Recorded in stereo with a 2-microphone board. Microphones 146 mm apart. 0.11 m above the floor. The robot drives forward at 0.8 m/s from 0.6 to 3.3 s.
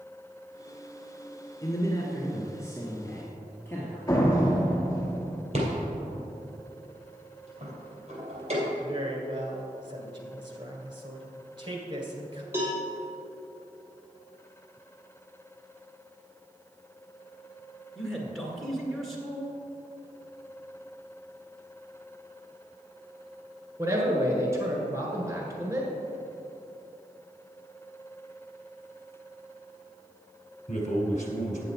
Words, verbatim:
In the mid-afternoon of the same day, Kennicott. Very well, said the genius, drawing his sword. Take this and cut. You had donkeys in your school? Whatever way they turn, brought them back to the middle. You have always wanted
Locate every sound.
1.6 s a man speaking: 20° left (ahead or behind), 1.2 m; by 4.0 s 15° left (ahead or behind), 1.8 m
4.1 s a door slam: 25° left (ahead or behind), 1.8 m
5.5 s a rattle: 45° right (ahead or behind), 2.5 m
8.8 s a man speaking: 30° right (ahead or behind), 1.9 m
12.5 s a cowbell: 15° right (ahead or behind), 2.5 m
17.9 s a man speaking: centre (ahead or behind), 1.9 m
23.8 s a man speaking: 20° right (ahead or behind), 1.3 m
30.7 s a man speaking: 45° left (ahead or behind), 1.6 m